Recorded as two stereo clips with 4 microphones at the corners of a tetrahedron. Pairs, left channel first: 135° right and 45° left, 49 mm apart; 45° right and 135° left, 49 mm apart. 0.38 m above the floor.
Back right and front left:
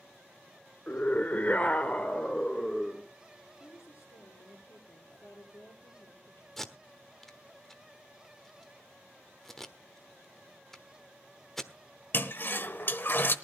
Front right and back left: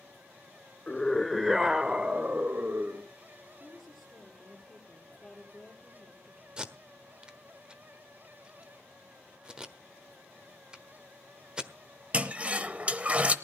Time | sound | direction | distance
0.9 | a scream | 110° right | 1.3 m
3.6 | a woman speaking | 140° right | 8 m
6.6 | tape being pulled | 155° left | 1.2 m
12.1 | a toilet flushing | 170° right | 0.9 m